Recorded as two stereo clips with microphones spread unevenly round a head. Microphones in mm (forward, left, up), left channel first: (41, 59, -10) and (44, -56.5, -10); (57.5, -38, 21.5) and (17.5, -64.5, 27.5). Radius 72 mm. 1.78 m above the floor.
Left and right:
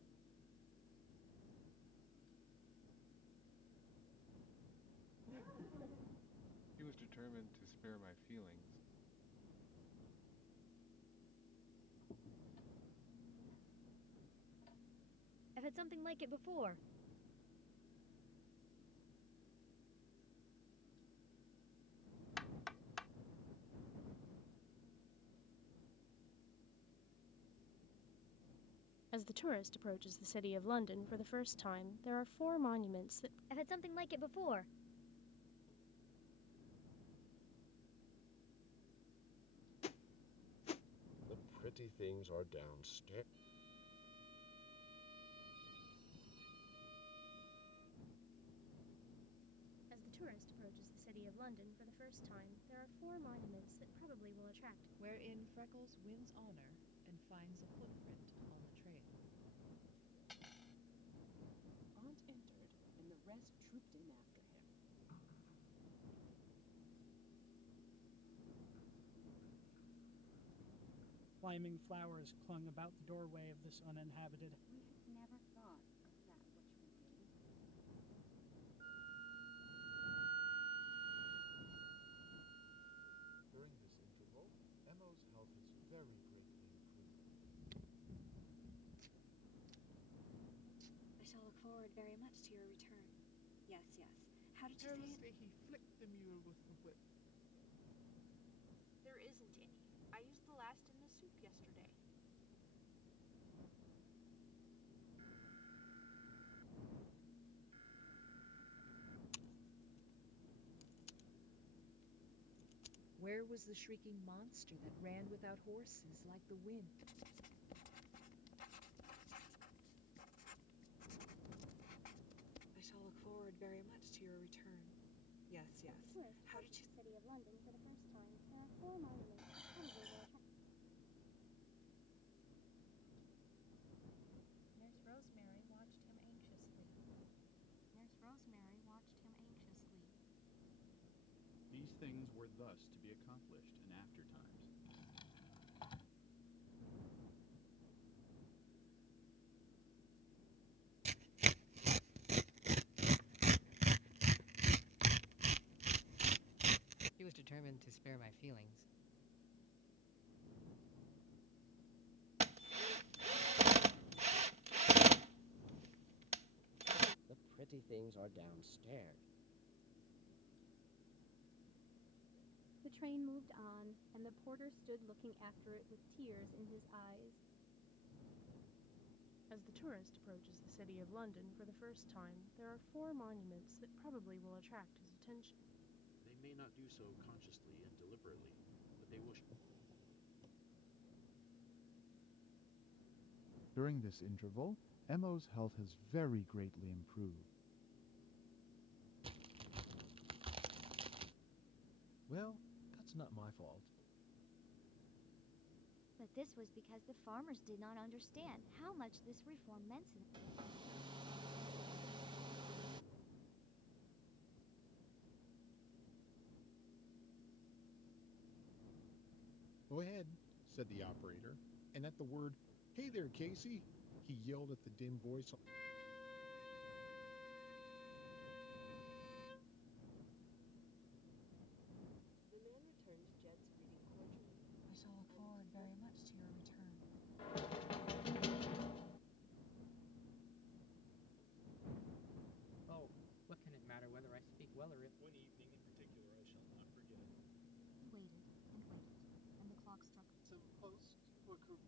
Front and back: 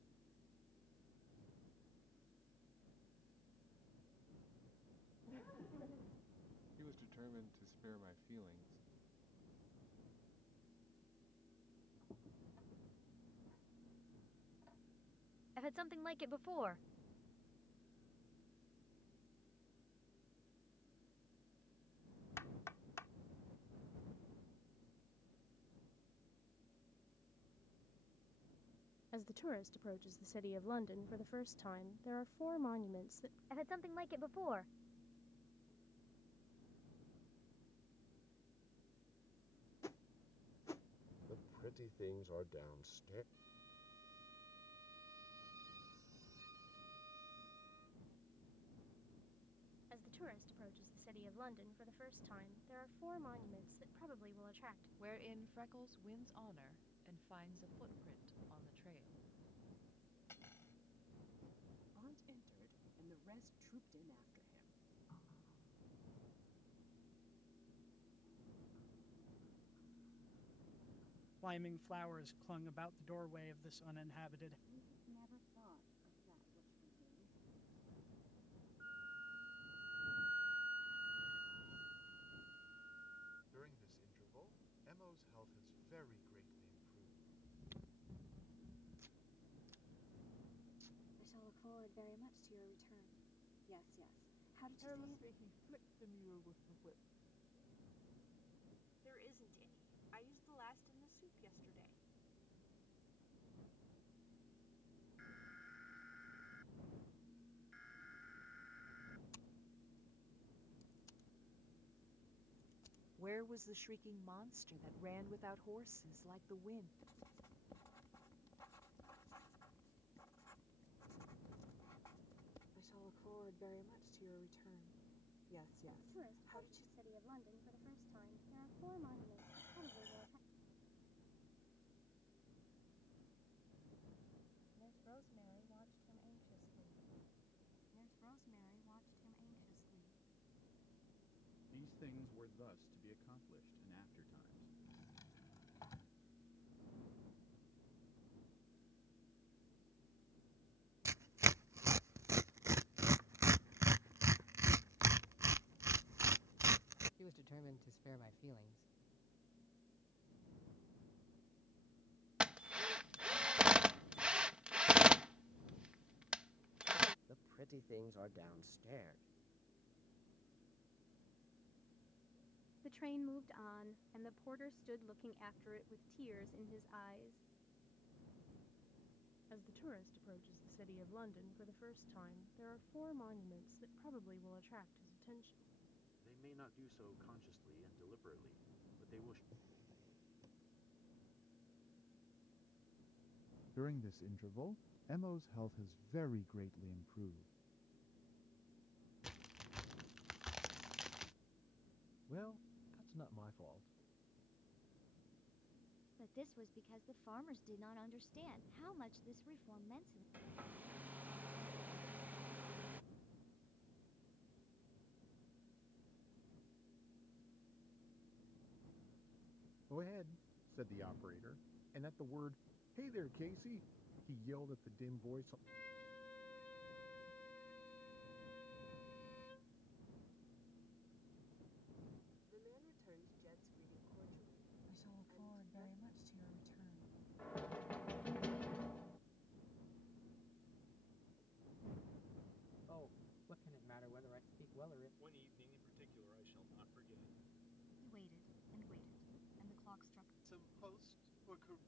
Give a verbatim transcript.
He was determined to spare my feelings. I've had something like it before. As the tourist approaches the city of London for the first time, there are four monuments that... I've had something like it before. The pretty things are downstairs. As the tourist approaches the city of London for the first time, there are four monuments that probably will attract... Wherein Freckles wins honor and finds a footprint on the trail. Aunt entered, and the rest trooped in after him. Flaming flowers clung about the doorway of this uninhabited. We have never thought of that which we do. During this interval, Emo's health has very greatly improved. I shall look forward very much to your return. Yes, yes. How did you say it? Carelessly, he flicked the mule with the whip. There isn't any. I used the last in the soup yesterday. Where was the shrieking monster that ran without horses like the wind? I shall look forward very much to your return. Yes, yes. Tourist How did you... the city of London for the first time. There are four monuments that probably will attract... Nurse Rosemary watched him anxiously. Nurse Rosemary watched him anxiously. These things were thus to be accomplished in after times. He was determined to spare my feelings. The pretty things are downstairs. The train moved on, and the porter stood looking after it with tears in his eyes. As the tourist approaches the city of London for the first time, there are four monuments that probably will attract his attention. They may not do so consciously and deliberately, but they will... During this interval, Emo's health has very greatly improved. Well, that's not my fault. But this was because the farmers did not understand how much this reform meant to them. Go ahead, said the operator, and at the word, "Hey there, Casey," he yelled at the dim voice. The man returned Jed's greeting cordially. I shall look forward very much to your return. Oh, what can it matter whether I speak well or ill? One evening in particular I shall not forget. He waited and waited, and the clock struck. Some post for...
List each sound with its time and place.
5.3 s laughter: 20° right
6.8 s a man speaking: 170° left
11.9 s a crack: 140° left
15.6 s a woman speaking: 85° right
22.4 s knocking: 5° left
29.1 s a woman speaking: 60° left
33.5 s a woman speaking: 135° left
39.8 s a whoosh: 85° left
41.3 s a man speaking: 60° left
43.3 s a violin: 150° right
49.9 s a woman speaking: 95° right
55.0 s a woman speaking: 85° right
60.3 s cutlery clinking: straight ahead
62.0 s a woman speaking: 150° right
65.1 s a running tap: 100° left
71.4 s a man speaking: 55° right
74.7 s a woman speaking: 175° left
78.8 s a flute: 120° right
83.5 s a man speaking: 50° right
87.4 s chewing: 120° right
91.2 s a woman speaking: 75° left
94.8 s a woman speaking: 100° left
99.0 s a woman speaking: 10° right
105.2 s an alarm: 50° right
109.3 s scissors: 70° left
113.2 s a woman speaking: 110° right
117.0 s writing: 100° left
122.8 s a woman speaking: 85° left
125.9 s a woman speaking: 145° right
129.4 s a bird: 5° right
134.8 s a woman speaking: 90° left
137.9 s a woman speaking: 5° left
141.7 s a man speaking: 50° left
144.8 s a drawer: 45° left
151.1 s tearing paper: 130° right
157.2 s a man speaking: 80° left
162.4 s a drill: 85° right
167.3 s a man speaking: 135° right
172.8 s a woman speaking: 45° right
179.5 s a woman speaking: 10° right
186.2 s a man speaking: 130° left
189.5 s a drawer: 155° right
193.8 s a man speaking: 45° left
199.2 s a crack: 75° right
202.3 s a man speaking: 105° left
206.2 s a woman speaking: 20° right
210.3 s a hair dryer: 120° right
219.9 s a man speaking: 145° left
225.7 s a violin: 5° right
232.5 s a woman speaking: 145° right
234.9 s a woman speaking: 40° left
237.4 s knocking: 110° left
242.9 s a man speaking: 90° left
245.2 s a man speaking: 95° right
248.0 s a woman speaking: 35° right
250.4 s a man speaking: 40° right